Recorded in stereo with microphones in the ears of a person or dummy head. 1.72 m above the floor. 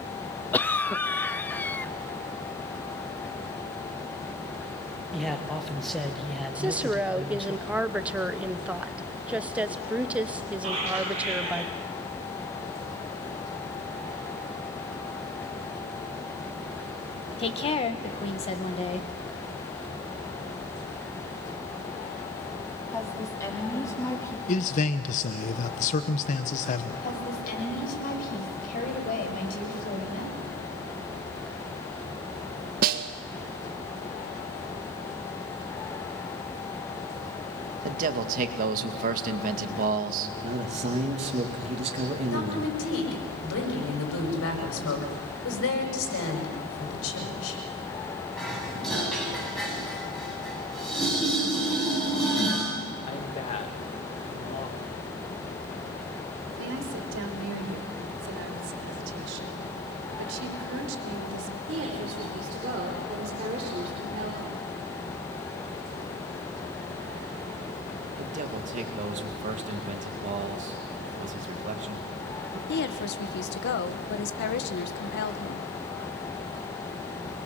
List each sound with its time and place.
0.5 s a cough: 10° left (ahead or behind), 0.6 m
5.1 s a man speaking: centre (ahead or behind), 1.9 m
6.5 s a woman speaking: 10° right (ahead or behind), 1.1 m
10.6 s whispering: 35° right (ahead or behind), 9.5 m
17.4 s a woman speaking: 30° left (ahead or behind), 1.8 m
22.9 s a woman speaking: 15° left (ahead or behind), 3 m
24.5 s a man speaking: 45° left (ahead or behind), 1.1 m
27.0 s a woman speaking: 50° left (ahead or behind), 7 m
32.8 s a snare drum: 50° right (ahead or behind), 1.8 m
37.8 s a man speaking: 45° right (ahead or behind), 2 m
40.4 s a man speaking: 35° right (ahead or behind), 2.5 m
42.3 s a woman speaking: 85° left, 7.5 m
48.4 s dishes clattering: 5° left (ahead or behind), 9.5 m
53.1 s a man speaking: 35° left (ahead or behind), 2 m
56.6 s a woman speaking: 75° right (ahead or behind), 3.5 m
61.7 s a woman speaking: 35° right (ahead or behind), 4.5 m
68.2 s a man speaking: 40° right (ahead or behind), 2.5 m
72.7 s a woman speaking: 60° left (ahead or behind), 1.6 m